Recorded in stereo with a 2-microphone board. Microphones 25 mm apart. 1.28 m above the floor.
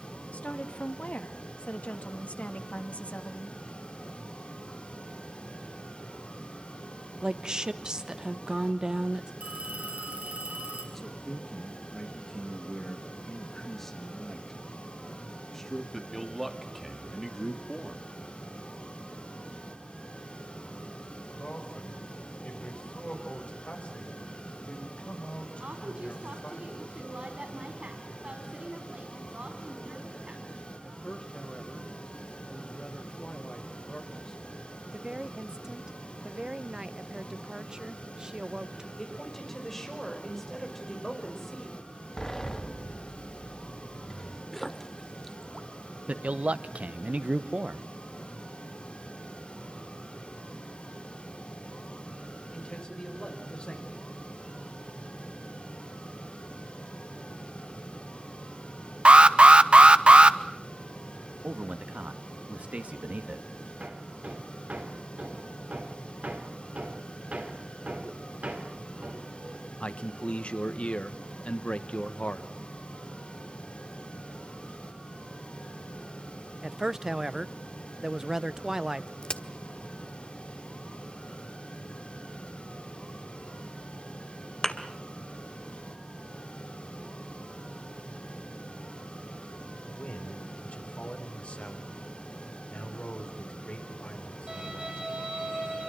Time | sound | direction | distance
0.3 | a woman speaking | 80° left | 2.0 m
7.2 | a woman speaking | 30° right (ahead or behind) | 1.4 m
9.4 | a phone ringing | 85° right | 6.5 m
10.9 | a man speaking | 25° left (ahead or behind) | 1.9 m
15.9 | a man speaking | centre (ahead or behind) | 2 m
21.3 | a man speaking | 60° left (ahead or behind) | 5.5 m
25.6 | a woman speaking | 55° right (ahead or behind) | 5 m
30.8 | a man speaking | 30° left (ahead or behind) | 1.2 m
34.9 | a woman speaking | 30° right (ahead or behind) | 0.7 m
39.0 | a woman speaking | 10° left (ahead or behind) | 6 m
42.2 | a sliding door | 15° left (ahead or behind) | 0.8 m
44.5 | a splash | 5° left (ahead or behind) | 1.5 m
46.1 | a man speaking | 70° right (ahead or behind) | 1.0 m
52.5 | a man speaking | 40° left (ahead or behind) | 6 m
59.0 | an alarm | 50° right (ahead or behind) | 1.0 m
61.4 | a man speaking | 85° right | 1.5 m
63.8 | hammering | 90° right | 3.5 m
69.8 | a man speaking | 60° left (ahead or behind) | 1.4 m
76.6 | a man speaking | 20° right (ahead or behind) | 0.7 m
79.2 | a crack | 40° left (ahead or behind) | 1.1 m
84.6 | a thud | 20° left (ahead or behind) | 2 m
89.8 | a man speaking | 65° left (ahead or behind) | 4.5 m
94.5 | a violin | 35° right (ahead or behind) | 9.5 m